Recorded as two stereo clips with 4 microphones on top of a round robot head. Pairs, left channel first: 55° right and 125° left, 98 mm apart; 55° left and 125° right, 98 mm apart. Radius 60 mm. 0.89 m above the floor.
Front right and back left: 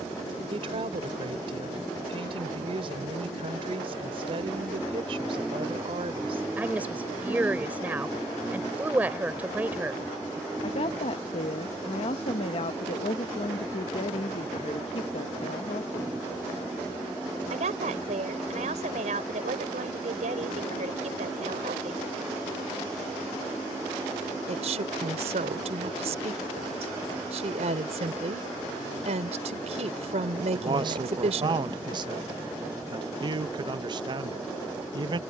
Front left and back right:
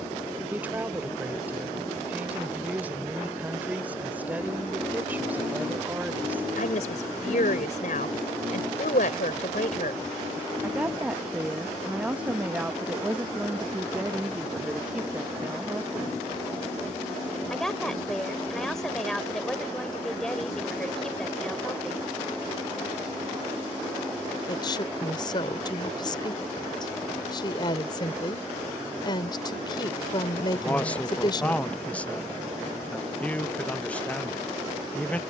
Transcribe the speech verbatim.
They traveled a great deal, taking views of many countries and studying the pictures of other artists. Agnes was furious now, and flew at her to wake her. I got that clear, and I also made out that it wasn't going to be that easy for her to keep that kind of husband. I got that clear, and I also made out that it wasn't going to be dead easy for her to keep that kind of husband. It shook me so to have to speak of it, she added simply, and to keep from making an exhibition. It was so profound, he said, that few could understand it, even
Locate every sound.
0.5 s a woman speaking: 160° left
6.6 s a woman speaking: 50° left
10.6 s a woman speaking: 50° right
17.5 s a woman speaking: 140° left
24.5 s a woman speaking: 105° left
30.5 s a man speaking: 125° left